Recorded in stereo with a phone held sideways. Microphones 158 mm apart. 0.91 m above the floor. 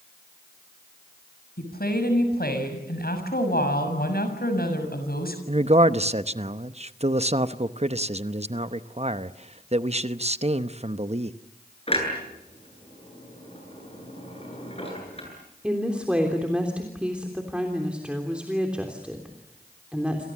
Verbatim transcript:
He played and he played, and after a while, one after another of those In regard to such knowledge, philosophical criticism does not require that we should abstain from belief. In this way, the domestic peace of the Prime Minister was readjusted, and that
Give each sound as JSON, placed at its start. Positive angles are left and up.
{"t": 1.6, "sound": "a woman speaking", "side_deg": 75, "distance_m": 6.5}
{"t": 5.5, "sound": "a man speaking", "side_deg": -45, "distance_m": 0.9}
{"t": 11.9, "sound": "a clunk", "side_deg": 40, "distance_m": 9.0}
{"t": 15.6, "sound": "a woman speaking", "side_deg": -5, "distance_m": 3.0}